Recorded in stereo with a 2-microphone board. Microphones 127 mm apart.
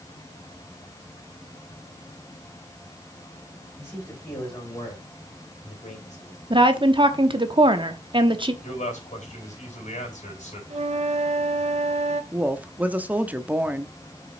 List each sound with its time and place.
3.8 s a man speaking: 25° left (ahead or behind), 3.5 m; by 6.4 s 75° left (ahead or behind), 3 m
6.5 s a woman speaking: 40° right (ahead or behind), 0.9 m
8.6 s a man speaking: 70° left (ahead or behind), 3.5 m
10.7 s a flute: 60° right (ahead or behind), 0.6 m
12.3 s a woman speaking: 10° right (ahead or behind), 0.7 m